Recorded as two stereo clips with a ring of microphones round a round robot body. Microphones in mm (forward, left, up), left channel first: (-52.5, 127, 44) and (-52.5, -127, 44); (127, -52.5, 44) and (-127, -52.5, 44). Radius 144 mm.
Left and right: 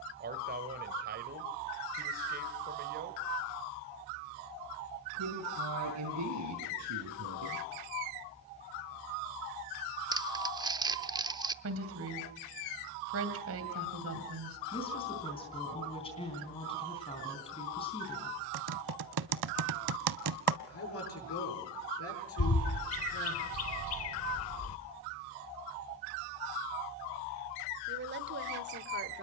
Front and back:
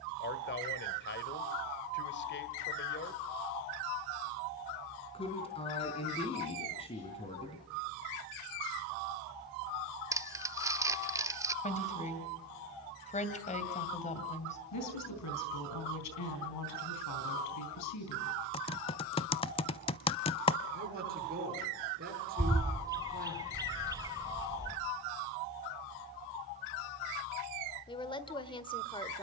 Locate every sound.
0.2 s a man speaking: 40° right, 1.5 m
5.1 s a man speaking: 70° right, 3.5 m
10.1 s crumpling: 125° right, 0.7 m
11.6 s a woman speaking: 60° right, 3 m
14.7 s a woman speaking: 20° left, 3.5 m
18.5 s typing on a keyboard: 70° right, 0.6 m
20.7 s a man speaking: 120° left, 8 m
22.4 s a bird: 105° left, 0.8 m
27.9 s a woman speaking: 65° right, 1.2 m